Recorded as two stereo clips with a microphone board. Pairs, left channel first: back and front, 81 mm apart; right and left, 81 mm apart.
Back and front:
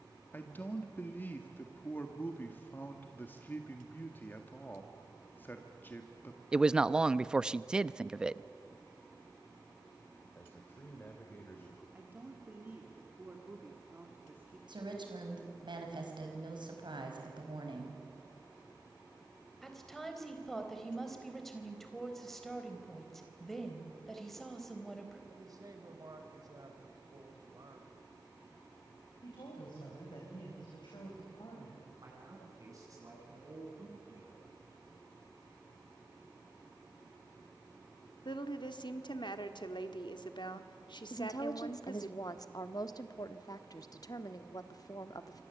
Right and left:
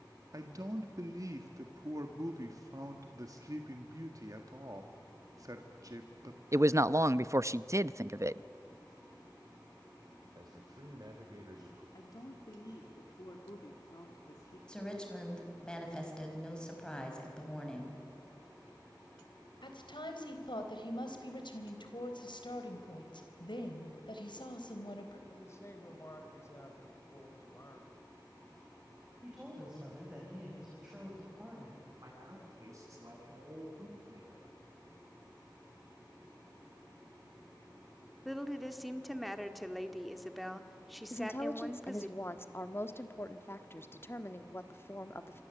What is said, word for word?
I don't believe the poor movie found the Sleeping Beauty at all, said Chip, but It was not long before she did think of it. As the three navigators I don't believe the poor movie found the Sleeping Sir Richmond manifested no surprise at the warning. At times he thought that he must be returning towards his starting point, then that he saw someone approach. The same remark was after the full alarm. He told his mother that he and his betrothed departed. My aunt tastes like an old newspaper. Little did it seem to matter to Lady Isabel. She his sat in one's position. His intelligence and his wants are most important factors determining what the form of the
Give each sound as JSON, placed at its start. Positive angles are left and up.
{"t": 0.3, "sound": "a man speaking", "azimuth_deg": 120, "distance_m": 1.6}
{"t": 6.5, "sound": "a man speaking", "azimuth_deg": 75, "distance_m": 0.6}
{"t": 10.3, "sound": "a man speaking", "azimuth_deg": 120, "distance_m": 2.5}
{"t": 11.9, "sound": "a man speaking", "azimuth_deg": -65, "distance_m": 2.0}
{"t": 14.7, "sound": "a woman speaking", "azimuth_deg": -10, "distance_m": 5.0}
{"t": 19.6, "sound": "a woman speaking", "azimuth_deg": -95, "distance_m": 4.0}
{"t": 25.3, "sound": "a man speaking", "azimuth_deg": -40, "distance_m": 3.5}
{"t": 29.2, "sound": "a woman speaking", "azimuth_deg": 170, "distance_m": 5.0}
{"t": 32.0, "sound": "a man speaking", "azimuth_deg": 45, "distance_m": 9.5}
{"t": 38.2, "sound": "a woman speaking", "azimuth_deg": 180, "distance_m": 1.6}
{"t": 41.1, "sound": "a woman speaking", "azimuth_deg": -150, "distance_m": 1.3}